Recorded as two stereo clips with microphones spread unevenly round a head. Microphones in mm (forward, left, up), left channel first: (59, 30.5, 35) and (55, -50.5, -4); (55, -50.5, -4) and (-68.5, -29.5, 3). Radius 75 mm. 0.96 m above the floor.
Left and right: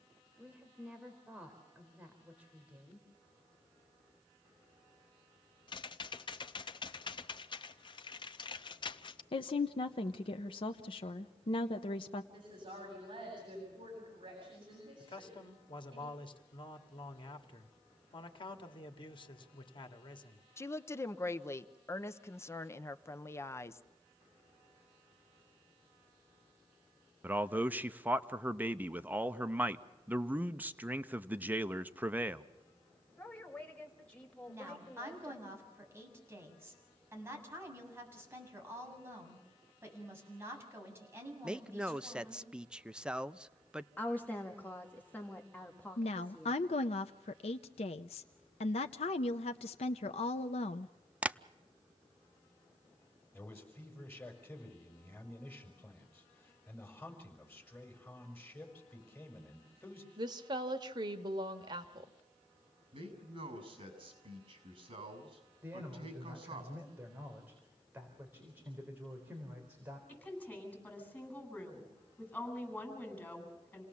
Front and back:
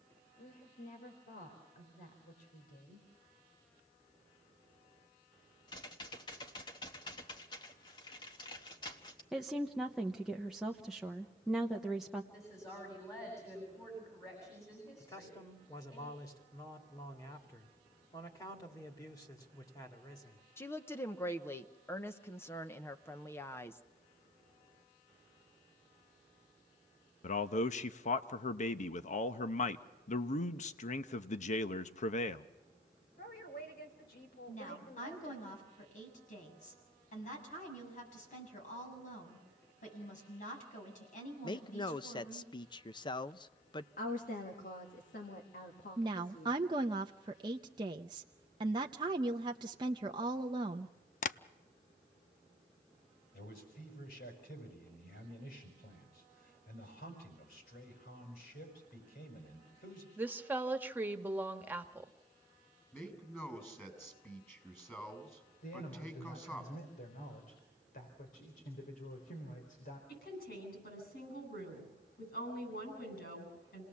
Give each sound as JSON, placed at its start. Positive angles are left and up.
{"t": 0.4, "sound": "a woman speaking", "azimuth_deg": -15, "distance_m": 3.0}
{"t": 5.7, "sound": "typing on a keyboard", "azimuth_deg": 50, "distance_m": 1.1}
{"t": 9.3, "sound": "a woman speaking", "azimuth_deg": 80, "distance_m": 0.8}
{"t": 12.3, "sound": "a woman speaking", "azimuth_deg": -75, "distance_m": 8.0}
{"t": 15.0, "sound": "a man speaking", "azimuth_deg": 60, "distance_m": 2.0}
{"t": 20.6, "sound": "a woman speaking", "azimuth_deg": 10, "distance_m": 0.8}
{"t": 27.2, "sound": "a man speaking", "azimuth_deg": -30, "distance_m": 0.8}
{"t": 33.2, "sound": "a woman speaking", "azimuth_deg": 10, "distance_m": 5.0}
{"t": 34.5, "sound": "a woman speaking", "azimuth_deg": -35, "distance_m": 7.0}
{"t": 41.4, "sound": "a man speaking", "azimuth_deg": -45, "distance_m": 0.7}
{"t": 44.0, "sound": "a woman speaking", "azimuth_deg": 10, "distance_m": 1.8}
{"t": 46.0, "sound": "a woman speaking", "azimuth_deg": 110, "distance_m": 0.6}
{"t": 51.2, "sound": "tapping", "azimuth_deg": 0, "distance_m": 0.5}
{"t": 53.3, "sound": "a man speaking", "azimuth_deg": 20, "distance_m": 6.0}
{"t": 60.2, "sound": "a woman speaking", "azimuth_deg": -115, "distance_m": 1.6}
{"t": 62.9, "sound": "a man speaking", "azimuth_deg": -85, "distance_m": 7.0}
{"t": 65.6, "sound": "a man speaking", "azimuth_deg": -25, "distance_m": 4.0}
{"t": 70.1, "sound": "a woman speaking", "azimuth_deg": 15, "distance_m": 9.0}